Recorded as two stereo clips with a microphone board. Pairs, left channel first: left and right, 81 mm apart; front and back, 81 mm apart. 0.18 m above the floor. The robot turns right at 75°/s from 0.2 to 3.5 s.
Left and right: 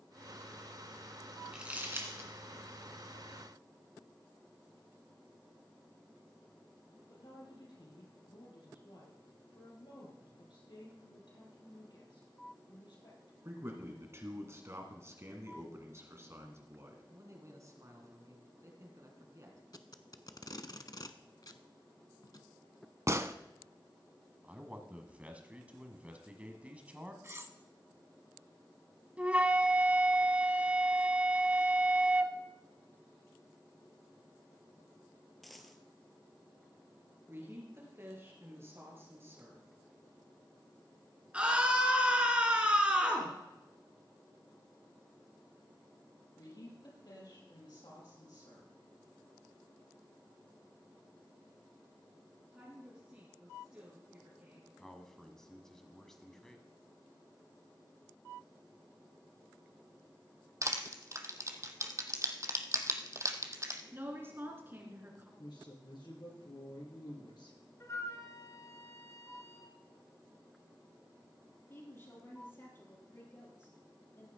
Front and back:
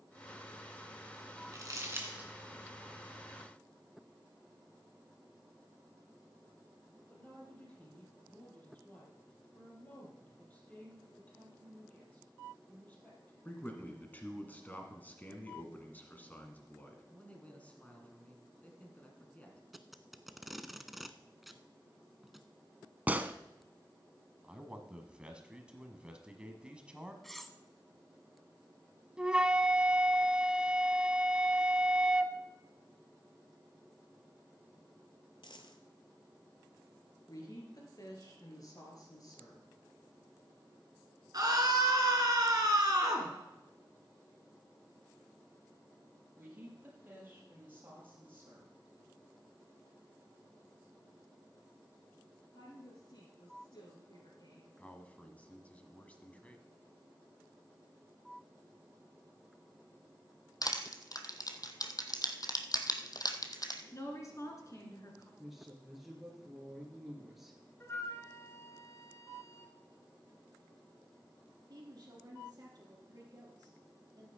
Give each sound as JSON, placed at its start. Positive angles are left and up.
{"t": 1.5, "sound": "crumpling", "azimuth_deg": -170, "distance_m": 2.5}
{"t": 7.1, "sound": "a woman speaking", "azimuth_deg": 70, "distance_m": 4.5}
{"t": 13.4, "sound": "a man speaking", "azimuth_deg": -55, "distance_m": 1.8}
{"t": 17.1, "sound": "a man speaking", "azimuth_deg": -65, "distance_m": 2.5}
{"t": 19.7, "sound": "tape being pulled", "azimuth_deg": 90, "distance_m": 0.6}
{"t": 23.1, "sound": "a gunshot", "azimuth_deg": -120, "distance_m": 0.5}
{"t": 24.4, "sound": "a man speaking", "azimuth_deg": -130, "distance_m": 1.1}
{"t": 27.2, "sound": "cutlery clinking", "azimuth_deg": -85, "distance_m": 0.7}
{"t": 29.2, "sound": "a flute", "azimuth_deg": -125, "distance_m": 0.6}
{"t": 35.4, "sound": "a dropped coin", "azimuth_deg": 0, "distance_m": 1.0}
{"t": 37.3, "sound": "a woman speaking", "azimuth_deg": -35, "distance_m": 4.0}
{"t": 41.3, "sound": "a scream", "azimuth_deg": -165, "distance_m": 2.5}
{"t": 46.4, "sound": "a woman speaking", "azimuth_deg": 115, "distance_m": 5.0}
{"t": 52.5, "sound": "a woman speaking", "azimuth_deg": -15, "distance_m": 5.0}
{"t": 54.8, "sound": "a man speaking", "azimuth_deg": 20, "distance_m": 1.2}
{"t": 60.6, "sound": "crushing", "azimuth_deg": -40, "distance_m": 0.9}
{"t": 63.9, "sound": "a woman speaking", "azimuth_deg": -35, "distance_m": 2.5}
{"t": 65.4, "sound": "a woman speaking", "azimuth_deg": 95, "distance_m": 3.5}
{"t": 67.8, "sound": "a flute", "azimuth_deg": 45, "distance_m": 1.3}
{"t": 71.7, "sound": "a woman speaking", "azimuth_deg": 135, "distance_m": 3.0}